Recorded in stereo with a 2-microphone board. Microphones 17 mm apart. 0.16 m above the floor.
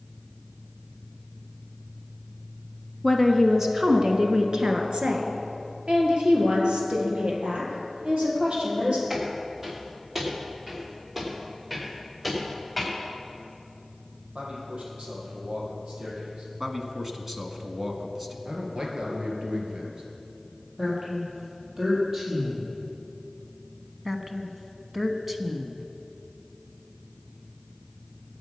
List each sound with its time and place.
3.0 s a woman speaking: 5° right (ahead or behind), 1.4 m; by 9.0 s 80° right, 5.5 m
9.1 s footsteps: 25° right (ahead or behind), 5 m; by 12.9 s centre (ahead or behind), 6.5 m
14.3 s a man speaking: 65° right (ahead or behind), 5.5 m
16.6 s a man speaking: 20° right (ahead or behind), 1.6 m
18.4 s a man speaking: 55° right (ahead or behind), 3.5 m
20.8 s a woman speaking: 20° right (ahead or behind), 4.5 m
24.1 s a woman speaking: 15° right (ahead or behind), 1.1 m